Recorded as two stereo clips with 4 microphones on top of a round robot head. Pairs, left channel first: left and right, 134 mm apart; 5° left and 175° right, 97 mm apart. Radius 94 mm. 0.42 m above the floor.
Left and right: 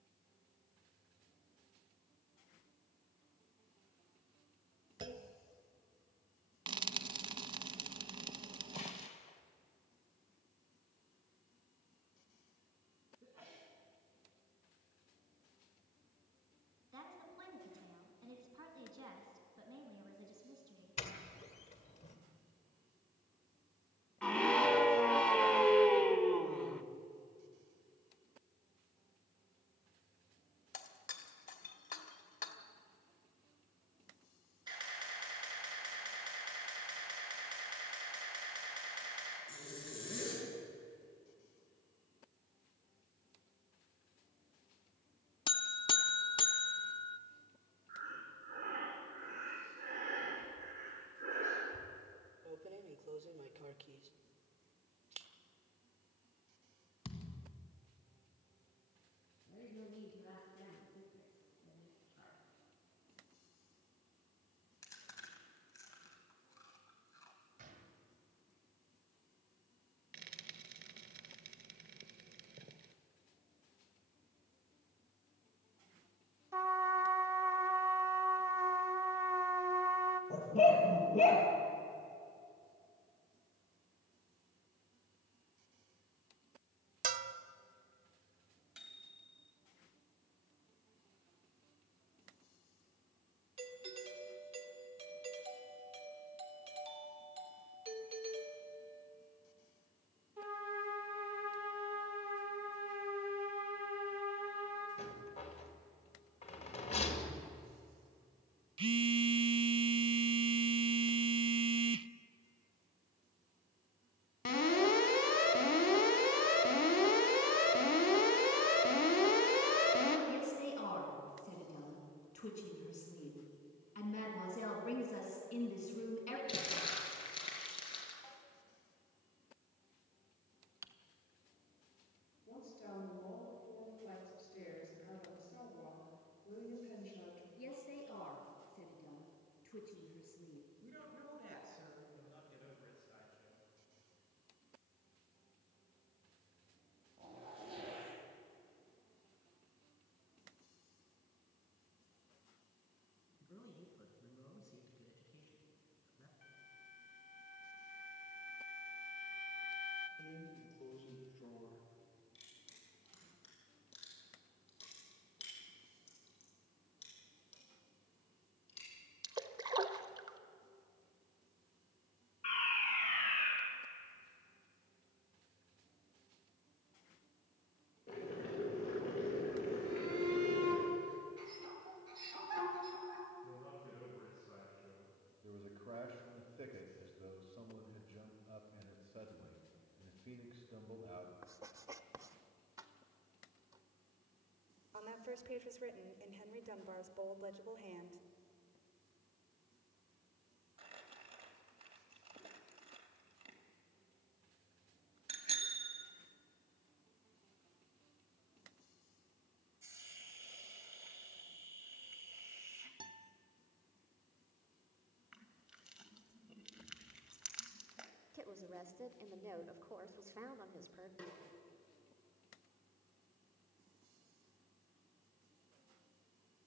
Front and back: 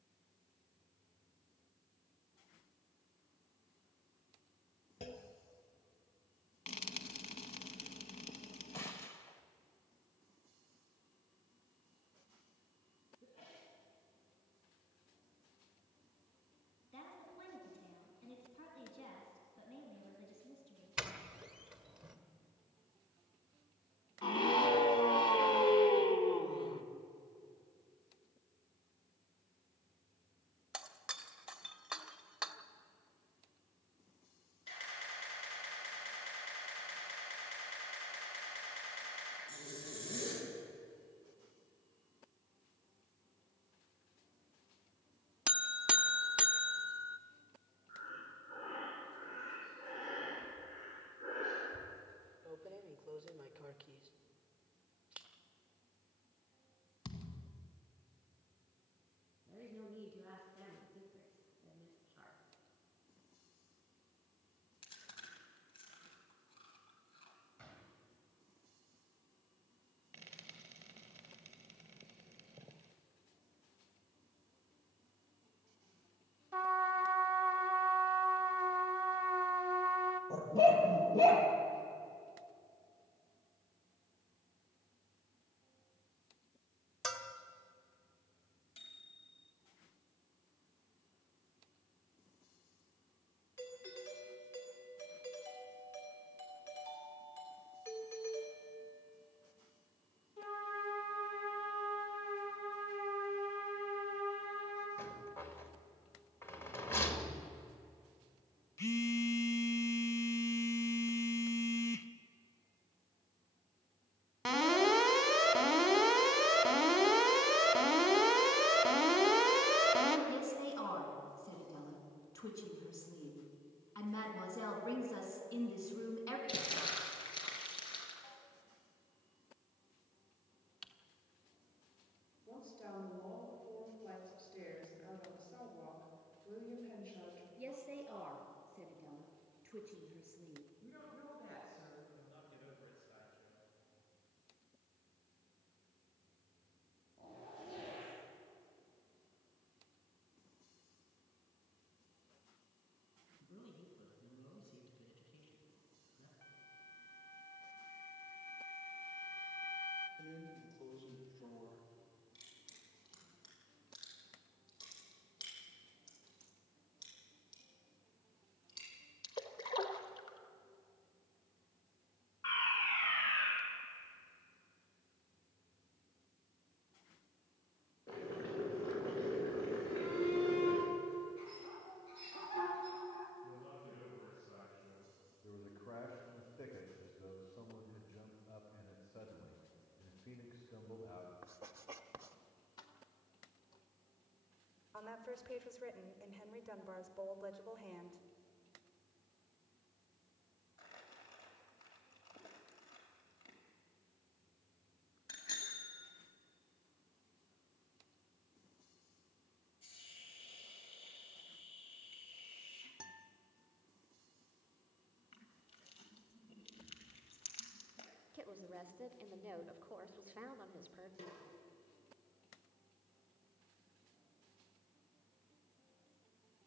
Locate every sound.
5.0 s a clunk: 35° right, 1.3 m
6.7 s frying: 35° right, 0.6 m
8.7 s a gunshot: 65° left, 1.8 m
13.2 s a sneeze: 20° right, 4.5 m
16.9 s a woman speaking: 30° right, 5 m
21.0 s a doorbell: 105° left, 2 m
24.2 s a scream: 10° left, 1.8 m
30.7 s breaking glass: 105° left, 1.4 m
34.7 s a camera shutter: 35° right, 7 m
39.5 s a zipper: 40° left, 6.5 m
45.5 s a buzzer: 115° left, 0.8 m
47.9 s breathing: 55° right, 4.5 m
52.5 s keys jangling: 100° right, 1.0 m
57.0 s a thud: 45° left, 1.4 m
59.5 s a woman speaking: 110° left, 6.5 m
64.8 s chewing: 25° left, 3.5 m
67.6 s a gunshot: 75° right, 2.5 m
70.1 s frying: 100° right, 1.0 m
76.5 s a trumpet: 135° right, 1.2 m
80.3 s a dog barking: 55° left, 4.5 m
87.0 s a bell: 80° right, 0.9 m
88.8 s a microwave: 5° right, 2.5 m
93.6 s a doorbell: 60° right, 3 m
100.4 s a trumpet: 15° right, 6.5 m
105.0 s a rattle: 65° left, 2 m
108.8 s a phone buzzing: 50° right, 0.5 m
114.5 s an alarm: 95° left, 3 m
120.3 s a woman speaking: 60° left, 6 m
126.5 s crumpling: 40° left, 4.5 m
128.2 s a snare drum: 20° left, 4.5 m
130.8 s typing on a keyboard: 70° right, 0.9 m
132.5 s a woman speaking: 80° left, 9 m
137.6 s a woman speaking: 110° left, 7 m
140.8 s a woman speaking: 65° right, 6.5 m
142.1 s a man speaking: 35° left, 8.5 m
147.2 s a zipper: 40° right, 5.5 m
153.4 s a man speaking: 25° left, 4.5 m
156.4 s a flute: 70° left, 1.4 m
160.2 s a drawer: 60° left, 3.5 m
162.3 s crushing: 50° left, 7 m
169.2 s a splash: 35° right, 1.2 m
172.4 s a fire alarm: 55° left, 8 m
178.1 s boiling: 60° left, 10 m
179.8 s a shout: 30° right, 7 m
183.4 s a man speaking: 30° left, 6.5 m
185.4 s a man speaking: 55° right, 2.0 m
191.4 s writing: 140° right, 0.9 m
192.8 s keys jangling: 30° right, 1.3 m
194.9 s a woman speaking: 85° right, 1.4 m
200.8 s crumpling: 50° right, 2.5 m
205.3 s a bicycle bell: 50° right, 2.5 m
209.8 s a hiss: 20° right, 2 m
213.0 s a guitar: 100° right, 1.0 m
215.3 s crushing: 5° right, 2.0 m
218.3 s a woman speaking: 130° right, 1.2 m
221.2 s a snare drum: 10° left, 7 m